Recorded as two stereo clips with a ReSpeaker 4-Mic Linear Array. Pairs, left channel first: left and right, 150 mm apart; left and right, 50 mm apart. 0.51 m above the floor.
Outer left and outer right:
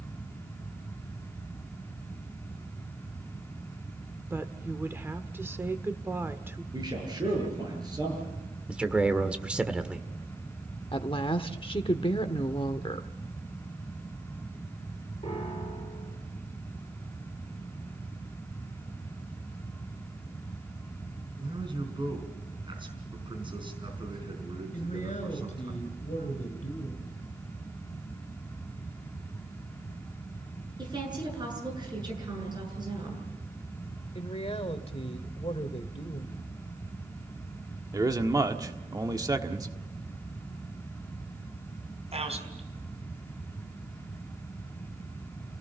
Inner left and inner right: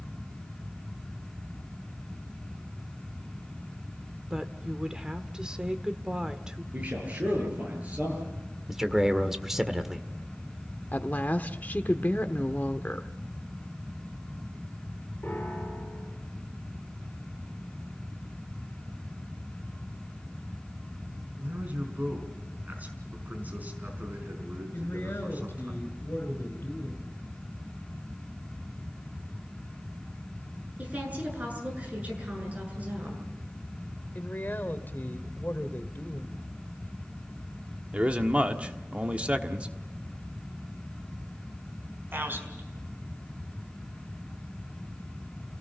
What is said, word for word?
But you would have to say goodbye to... We shall surely find some. Mister Grey rose precipitately. At last, she could bear it no longer. Where is your bow? Asked the princess after they had lived together for some time. What are they doing? He fancied a possible future comment of his own. In reality, what are they doing? There isn't much, only seconds. Thousands.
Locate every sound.
4.3 s a woman speaking: 15° right (ahead or behind), 1.3 m
6.7 s a man speaking: 25° right (ahead or behind), 8.5 m
8.7 s a man speaking: 5° right (ahead or behind), 1.6 m
10.9 s a woman speaking: 35° left (ahead or behind), 1.0 m
15.2 s a piano: 40° left (ahead or behind), 7 m
21.4 s a man speaking: 35° right (ahead or behind), 4 m
24.7 s a man speaking: 50° left (ahead or behind), 5 m
30.8 s a woman speaking: 30° right (ahead or behind), 8.5 m
34.1 s a man speaking: 40° left (ahead or behind), 1.6 m
37.9 s a man speaking: 25° right (ahead or behind), 1.4 m
42.1 s a man speaking: 45° right (ahead or behind), 4.5 m